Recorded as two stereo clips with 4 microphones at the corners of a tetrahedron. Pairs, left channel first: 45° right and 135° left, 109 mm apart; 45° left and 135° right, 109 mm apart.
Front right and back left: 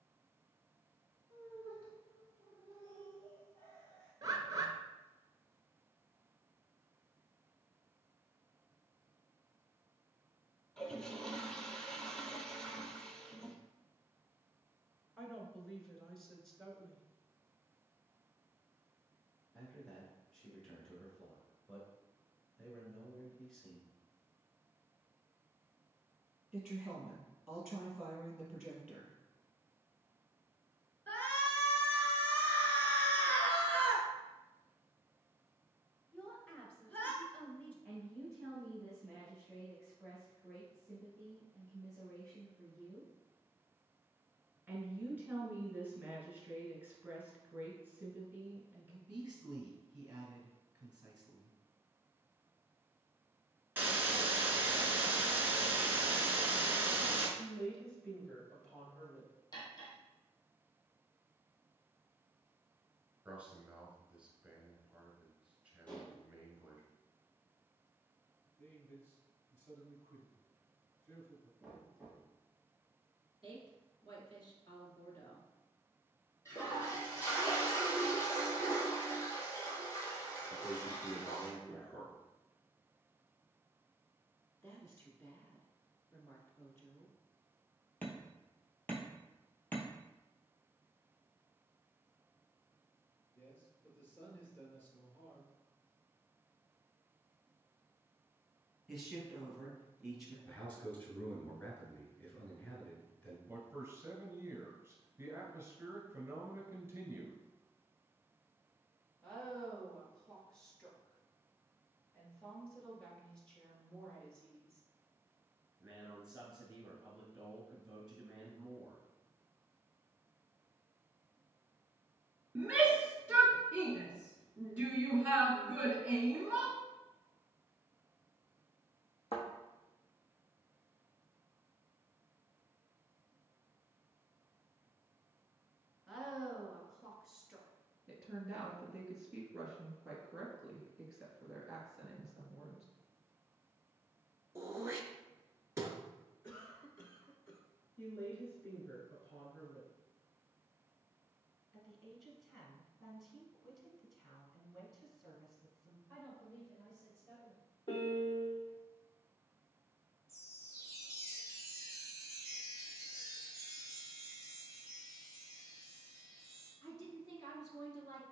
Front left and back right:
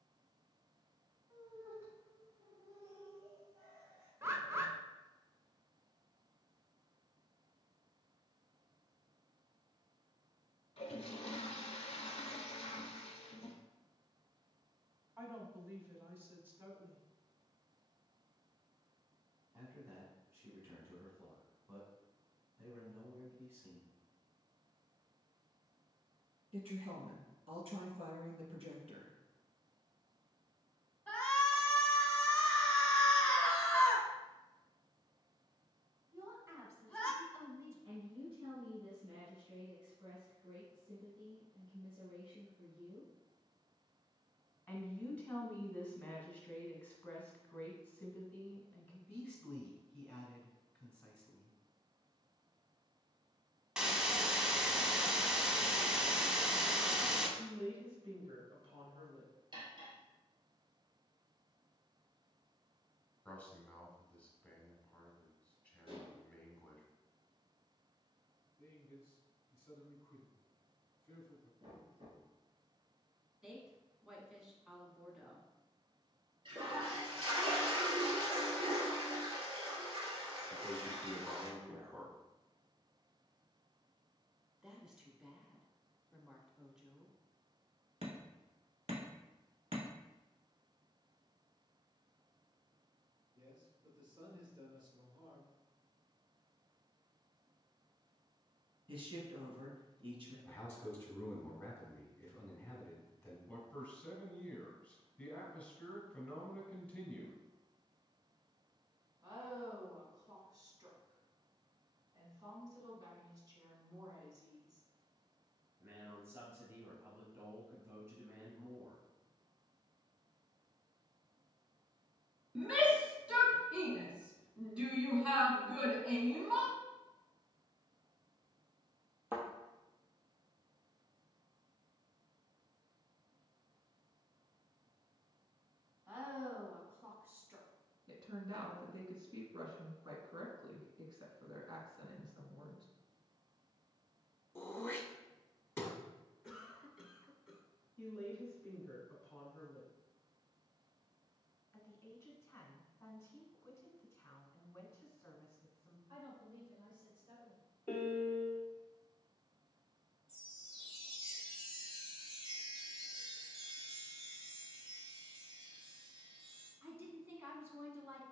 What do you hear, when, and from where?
1.3 s laughter: 70° right, 1.7 m; by 4.1 s 90° right, 3 m
4.2 s a bird: 170° left, 0.5 m
10.8 s a toilet flushing: 35° left, 0.5 m
15.2 s a woman speaking: 120° right, 1.1 m
19.5 s a man speaking: 115° right, 1.4 m
26.5 s a woman speaking: 140° right, 2 m
31.1 s a shout: 10° right, 1.3 m
36.1 s a woman speaking: 110° right, 1.3 m
37.9 s a woman speaking: 125° right, 1.9 m
44.7 s a woman speaking: 95° left, 1.2 m
49.1 s a man speaking: 90° left, 1.3 m
53.8 s a hiss: 150° left, 0.6 m
57.4 s a woman speaking: 120° right, 2 m
59.5 s cutlery clinking: 95° right, 2.0 m
63.2 s a man speaking: 85° left, 1.1 m
65.9 s dishes clattering: 120° right, 1.8 m
68.6 s a man speaking: 5° right, 1.4 m
71.6 s knocking: 130° right, 2 m
73.4 s a woman speaking: 50° right, 1.4 m
76.5 s a toilet flushing: 105° right, 1.2 m
80.5 s a man speaking: 65° right, 1.2 m
84.6 s a woman speaking: 55° right, 1.3 m
88.0 s hammering: 115° right, 0.9 m
93.3 s a man speaking: 110° right, 1.8 m
98.9 s a man speaking: 135° right, 1.9 m
100.5 s a man speaking: 5° left, 1.5 m
103.5 s a man speaking: 105° left, 1.4 m
109.2 s a woman speaking: 120° right, 1.8 m
115.8 s a man speaking: 155° right, 1.2 m
122.5 s a shout: 165° left, 1.4 m
129.3 s a thud: 65° right, 1.2 m
136.1 s a woman speaking: 145° right, 1.3 m
138.1 s a woman speaking: 145° right, 1.9 m
144.6 s throat clearing: 100° left, 0.6 m
146.4 s a cough: 55° right, 1.2 m
148.0 s a woman speaking: straight ahead, 1.6 m
151.7 s a woman speaking: 45° left, 1.4 m
156.1 s a woman speaking: 115° right, 2 m
157.9 s a piano: 30° right, 1.1 m
160.3 s a chime: 105° right, 1.3 m
166.8 s a woman speaking: 80° right, 1.4 m